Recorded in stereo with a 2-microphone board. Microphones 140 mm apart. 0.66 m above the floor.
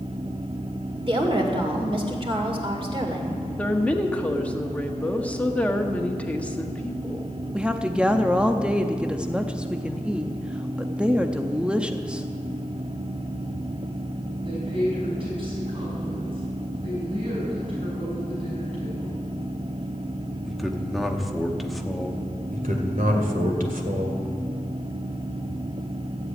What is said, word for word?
The owner of it all, Mister Charles R. Sterling. There are many colors in the rainbow, so there are many tastes in people. We have to gather all day to get as much as we can eat, but they are delicious. They paid her tipsy compliments. They leered at her over the dinner table. He could not afford to fall. He could not afford to fall.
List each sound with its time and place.
1.1 s a woman speaking: 40° right (ahead or behind), 2.5 m
3.6 s a woman speaking: 10° left (ahead or behind), 1.1 m
7.5 s a woman speaking: 5° right (ahead or behind), 0.6 m
14.4 s a woman speaking: 40° right (ahead or behind), 5.5 m
20.5 s a man speaking: centre (ahead or behind), 1.1 m
22.5 s a man speaking: 75° right (ahead or behind), 2 m